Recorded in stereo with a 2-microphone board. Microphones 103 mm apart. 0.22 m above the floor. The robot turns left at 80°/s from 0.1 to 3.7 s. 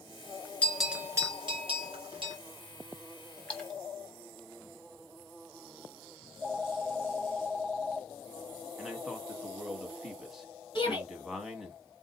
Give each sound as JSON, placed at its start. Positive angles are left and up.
{"t": 0.6, "sound": "a bell", "side_deg": 15, "distance_m": 1.3}
{"t": 3.5, "sound": "a splash", "side_deg": 15, "distance_m": 1.4}
{"t": 6.2, "sound": "a phone ringing", "side_deg": 0, "distance_m": 0.7}
{"t": 8.8, "sound": "a man speaking", "side_deg": -5, "distance_m": 1.4}
{"t": 10.8, "sound": "a shout", "side_deg": 45, "distance_m": 3.5}